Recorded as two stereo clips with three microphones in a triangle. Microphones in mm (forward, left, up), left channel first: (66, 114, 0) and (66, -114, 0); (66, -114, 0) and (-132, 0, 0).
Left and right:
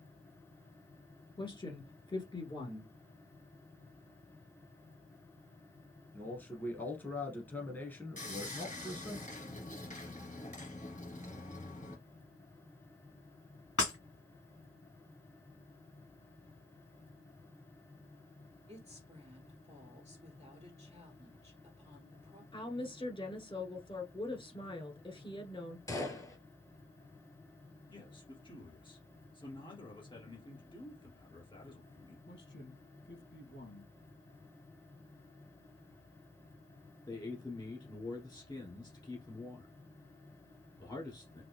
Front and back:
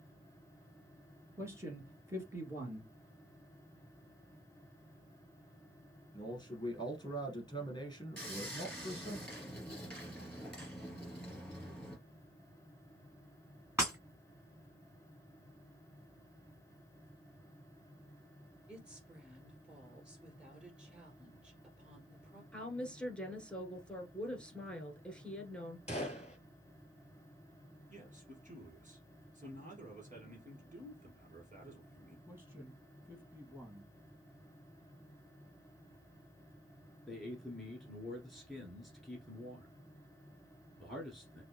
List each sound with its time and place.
1.4 s a man speaking: 95° left, 1.7 m
6.1 s a man speaking: 15° left, 1.7 m
8.2 s sawing: 55° left, 2 m
13.8 s breaking glass: 70° left, 2.5 m
18.7 s a woman speaking: 130° right, 2.0 m
22.5 s a woman speaking: 50° left, 1.3 m
25.9 s a gunshot: 20° left, 0.9 m
27.9 s a man speaking: 140° left, 1.7 m
32.3 s a man speaking: 70° left, 2.5 m
37.1 s a man speaking: 60° left, 1.1 m